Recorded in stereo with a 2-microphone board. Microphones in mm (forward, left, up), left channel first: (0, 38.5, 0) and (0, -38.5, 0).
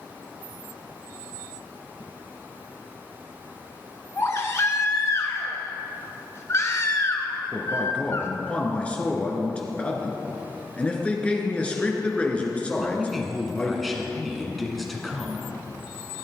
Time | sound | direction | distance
4.1 | a baby crying | 40° left (ahead or behind) | 1.4 m
7.5 | a man speaking | 15° left (ahead or behind) | 1.8 m
12.8 | a man speaking | centre (ahead or behind) | 1.8 m